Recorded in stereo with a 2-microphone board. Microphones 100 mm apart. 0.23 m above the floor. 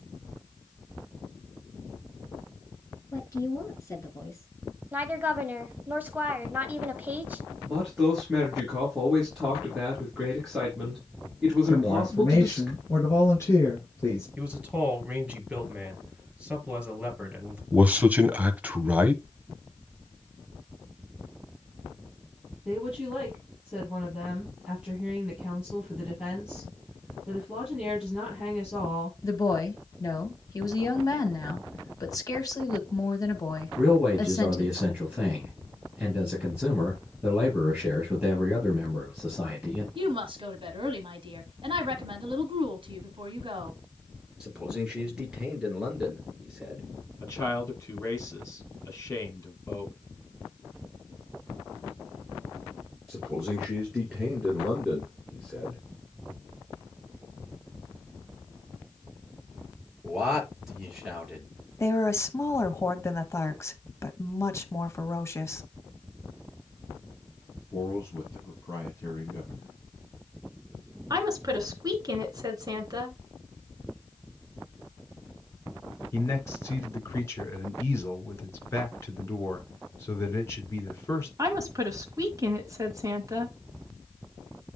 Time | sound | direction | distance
3.1 | a woman speaking | 25° left (ahead or behind) | 6 m
4.9 | a woman speaking | 15° right (ahead or behind) | 1.4 m
7.6 | a man speaking | centre (ahead or behind) | 4 m
11.7 | a woman speaking | 30° left (ahead or behind) | 5.5 m
14.4 | a man speaking | 10° right (ahead or behind) | 4.5 m
17.7 | a man speaking | 15° right (ahead or behind) | 1.0 m
22.6 | a woman speaking | 10° right (ahead or behind) | 4.5 m
29.2 | a woman speaking | 35° left (ahead or behind) | 1.6 m
33.8 | a man speaking | 5° right (ahead or behind) | 5 m
40.0 | a woman speaking | 55° right (ahead or behind) | 2.5 m
44.4 | a man speaking | 5° right (ahead or behind) | 3.5 m
47.2 | a man speaking | 25° left (ahead or behind) | 5.5 m
53.1 | a man speaking | centre (ahead or behind) | 4.5 m
60.0 | a man speaking | 5° right (ahead or behind) | 4 m
61.8 | a woman speaking | 25° left (ahead or behind) | 1.1 m
67.7 | a man speaking | 25° left (ahead or behind) | 4.5 m
71.1 | a woman speaking | 35° right (ahead or behind) | 2.5 m
76.1 | a man speaking | 25° left (ahead or behind) | 2.5 m
81.4 | a woman speaking | 30° right (ahead or behind) | 1.4 m